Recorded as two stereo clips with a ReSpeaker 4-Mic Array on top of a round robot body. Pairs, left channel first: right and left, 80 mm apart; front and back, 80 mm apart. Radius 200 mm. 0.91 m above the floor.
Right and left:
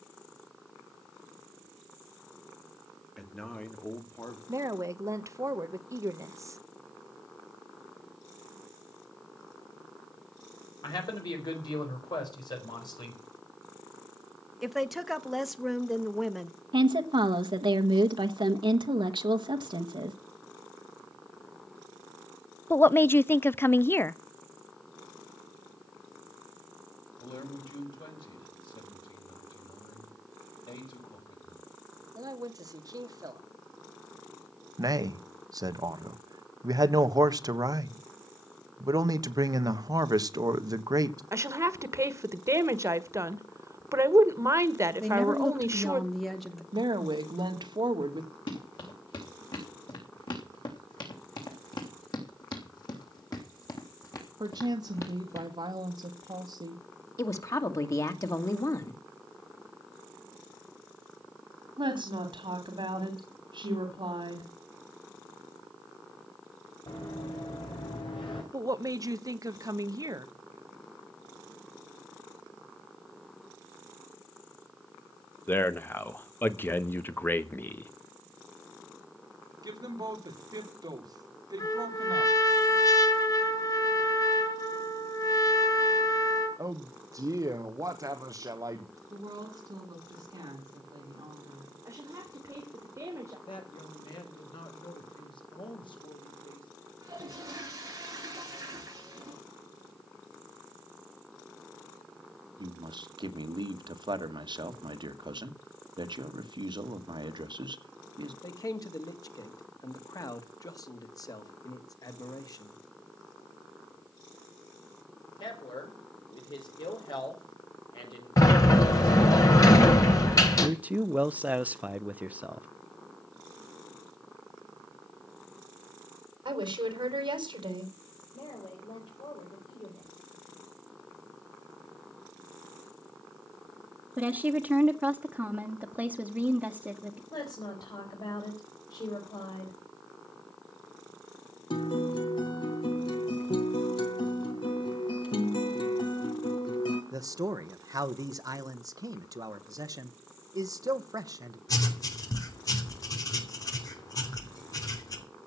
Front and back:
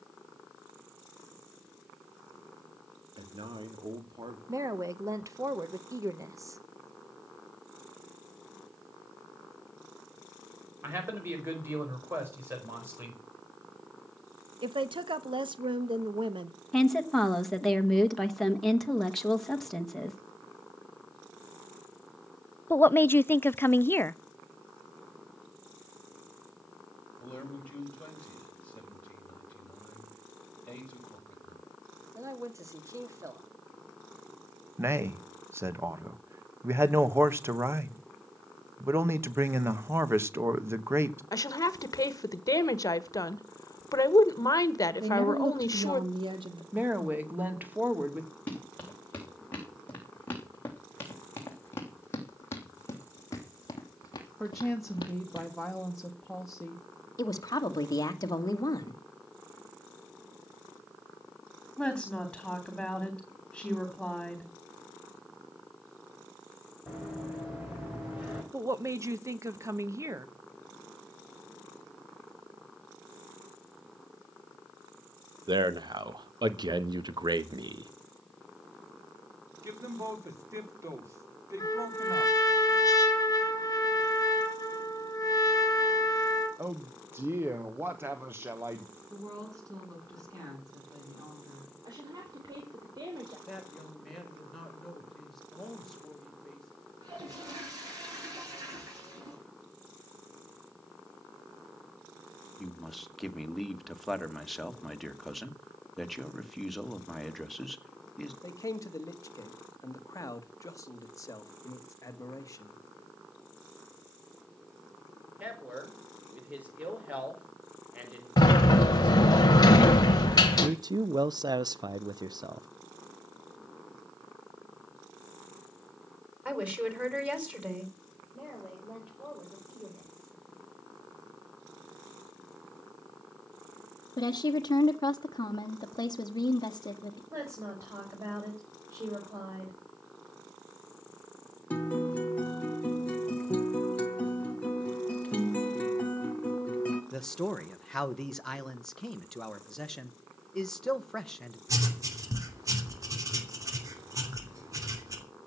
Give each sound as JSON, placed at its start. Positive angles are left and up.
{"t": 3.2, "sound": "a man speaking", "azimuth_deg": 180, "distance_m": 2.0}
{"t": 4.5, "sound": "a woman speaking", "azimuth_deg": 135, "distance_m": 1.3}
{"t": 10.8, "sound": "a man speaking", "azimuth_deg": -120, "distance_m": 5.0}
{"t": 14.6, "sound": "a woman speaking", "azimuth_deg": 175, "distance_m": 1.3}
{"t": 16.7, "sound": "a woman speaking", "azimuth_deg": 85, "distance_m": 1.3}
{"t": 22.7, "sound": "a woman speaking", "azimuth_deg": -45, "distance_m": 0.7}
{"t": 27.2, "sound": "a man speaking", "azimuth_deg": -70, "distance_m": 5.0}
{"t": 32.1, "sound": "a man speaking", "azimuth_deg": 130, "distance_m": 2.5}
{"t": 34.8, "sound": "a man speaking", "azimuth_deg": 125, "distance_m": 1.4}
{"t": 41.3, "sound": "a woman speaking", "azimuth_deg": 40, "distance_m": 1.4}
{"t": 45.0, "sound": "a woman speaking", "azimuth_deg": 180, "distance_m": 2.5}
{"t": 46.7, "sound": "a woman speaking", "azimuth_deg": 110, "distance_m": 2.5}
{"t": 48.5, "sound": "running footsteps", "azimuth_deg": -70, "distance_m": 4.5}
{"t": 54.4, "sound": "a woman speaking", "azimuth_deg": 85, "distance_m": 1.7}
{"t": 57.2, "sound": "a woman speaking", "azimuth_deg": -45, "distance_m": 2.0}
{"t": 61.8, "sound": "a woman speaking", "azimuth_deg": 85, "distance_m": 3.0}
{"t": 66.9, "sound": "running footsteps", "azimuth_deg": -105, "distance_m": 5.5}
{"t": 68.5, "sound": "a woman speaking", "azimuth_deg": 130, "distance_m": 1.4}
{"t": 75.5, "sound": "a man speaking", "azimuth_deg": -155, "distance_m": 1.4}
{"t": 79.6, "sound": "a man speaking", "azimuth_deg": 125, "distance_m": 3.0}
{"t": 81.6, "sound": "a trumpet", "azimuth_deg": -50, "distance_m": 4.5}
{"t": 86.6, "sound": "a man speaking", "azimuth_deg": 125, "distance_m": 1.4}
{"t": 89.1, "sound": "a woman speaking", "azimuth_deg": 140, "distance_m": 8.5}
{"t": 91.8, "sound": "a woman speaking", "azimuth_deg": 140, "distance_m": 4.0}
{"t": 93.5, "sound": "a woman speaking", "azimuth_deg": -85, "distance_m": 5.0}
{"t": 97.0, "sound": "a toilet flushing", "azimuth_deg": 140, "distance_m": 7.5}
{"t": 102.6, "sound": "a man speaking", "azimuth_deg": 90, "distance_m": 1.9}
{"t": 108.4, "sound": "a man speaking", "azimuth_deg": -50, "distance_m": 1.7}
{"t": 115.4, "sound": "a man speaking", "azimuth_deg": -105, "distance_m": 5.0}
{"t": 118.4, "sound": "a sliding door", "azimuth_deg": -45, "distance_m": 1.1}
{"t": 120.6, "sound": "a man speaking", "azimuth_deg": 160, "distance_m": 0.6}
{"t": 126.5, "sound": "a woman speaking", "azimuth_deg": 105, "distance_m": 4.5}
{"t": 128.3, "sound": "a woman speaking", "azimuth_deg": -105, "distance_m": 5.0}
{"t": 134.2, "sound": "a woman speaking", "azimuth_deg": 20, "distance_m": 1.3}
{"t": 137.3, "sound": "a woman speaking", "azimuth_deg": -125, "distance_m": 4.5}
{"t": 141.7, "sound": "a guitar", "azimuth_deg": -75, "distance_m": 0.7}
{"t": 147.1, "sound": "a man speaking", "azimuth_deg": 80, "distance_m": 1.2}
{"t": 151.7, "sound": "writing", "azimuth_deg": -130, "distance_m": 3.0}